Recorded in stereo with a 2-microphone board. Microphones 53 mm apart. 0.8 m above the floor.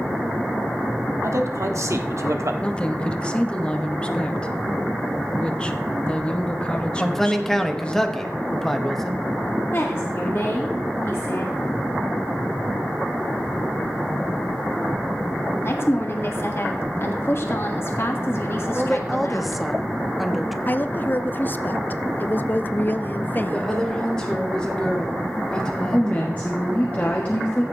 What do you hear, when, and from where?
1.2 s a man speaking: 70° right (ahead or behind), 1.4 m
2.6 s a woman speaking: 20° left (ahead or behind), 1.1 m
7.0 s a man speaking: 10° left (ahead or behind), 1.1 m
9.7 s a woman speaking: 45° left (ahead or behind), 1.7 m
15.6 s a woman speaking: 50° left (ahead or behind), 1.3 m
18.8 s a woman speaking: centre (ahead or behind), 0.8 m
20.7 s a woman speaking: 40° left (ahead or behind), 0.6 m
23.5 s a woman speaking: 15° left (ahead or behind), 3.5 m
25.9 s a woman speaking: 30° left (ahead or behind), 1.3 m